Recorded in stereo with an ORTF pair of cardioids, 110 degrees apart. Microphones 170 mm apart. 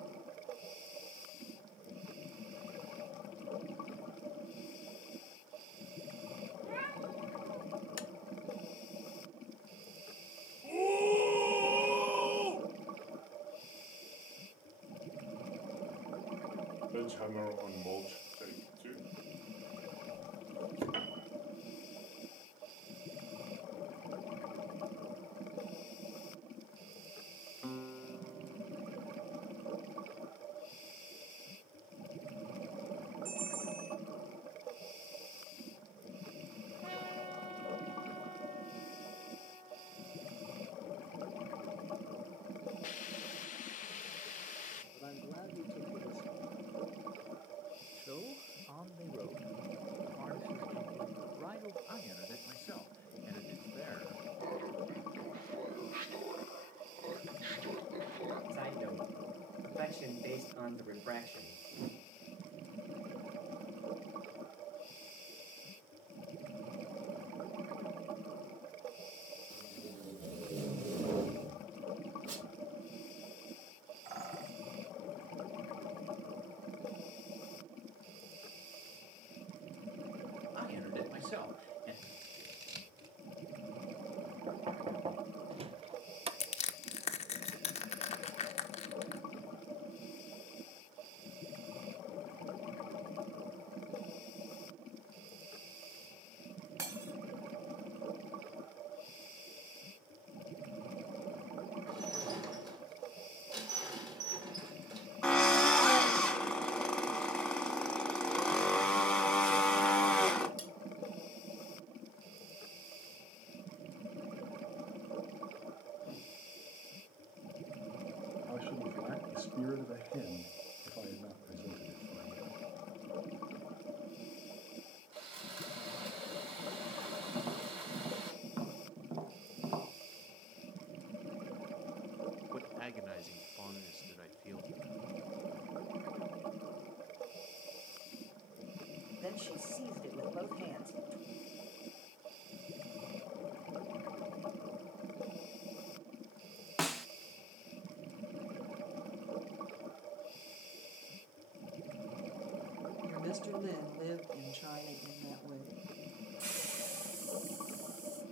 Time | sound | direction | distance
6.6 | a cat meowing | 45° right | 3.5 m
8.0 | tapping | 60° left | 0.5 m
10.6 | a scream | 10° right | 2 m
16.9 | hammering | 40° right | 3 m
20.9 | a piano | 60° right | 2.5 m
27.6 | a guitar | straight ahead | 1.9 m
33.2 | a bell | 65° right | 1.8 m
36.8 | a trumpet | 55° right | 3 m
42.8 | a hiss | 50° left | 0.7 m
44.9 | a man speaking | 25° left | 1.2 m
48.0 | a man speaking | 10° right | 0.7 m
51.9 | a man speaking | 15° left | 1.6 m
54.4 | laughter | 55° right | 2.5 m
58.5 | a man speaking | 70° right | 4.5 m
61.7 | a whoosh | 55° right | 0.8 m
69.5 | tape being pulled | 45° right | 3.5 m
74.0 | a bird | 40° right | 4 m
80.5 | a man speaking | 50° right | 3.5 m
82.0 | scissors | 20° right | 3.5 m
84.5 | knocking | 35° right | 1.1 m
86.4 | crushing | 40° left | 1.1 m
96.8 | breaking glass | 20° right | 4 m
101.9 | dishes clattering | 25° right | 3 m
105.2 | a drill | 5° left | 2 m
110.6 | cutlery clinking | 55° right | 4.5 m
116.0 | a whoosh | 65° right | 4.5 m
118.5 | a man speaking | 10° right | 2.5 m
125.1 | sawing | 35° right | 3.5 m
127.3 | tapping | 30° right | 1.7 m
132.5 | a man speaking | 5° right | 1.0 m
139.2 | a man speaking | 10° right | 2.5 m
146.8 | a snare drum | straight ahead | 0.5 m
153.1 | a woman speaking | 45° right | 2.5 m
156.4 | a hiss | 55° right | 3 m